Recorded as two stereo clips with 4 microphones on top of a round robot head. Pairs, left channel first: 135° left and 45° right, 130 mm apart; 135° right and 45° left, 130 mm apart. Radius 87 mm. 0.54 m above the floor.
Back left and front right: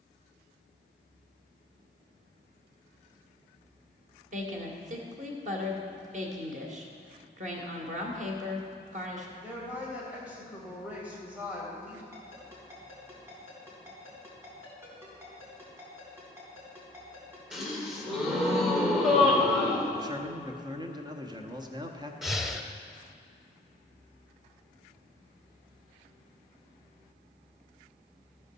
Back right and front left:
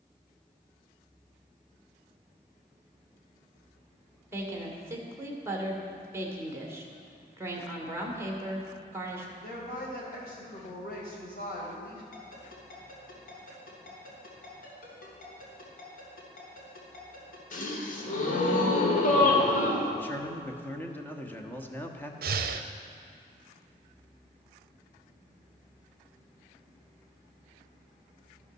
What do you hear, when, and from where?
4.3 s a woman speaking: 25° right, 2.0 m
9.4 s a woman speaking: 125° right, 2.5 m
12.1 s a ringtone: 120° right, 3.5 m
17.5 s a gasp: 135° right, 1.7 m
20.0 s a man speaking: 70° right, 1.1 m
22.2 s breathing: 45° left, 0.6 m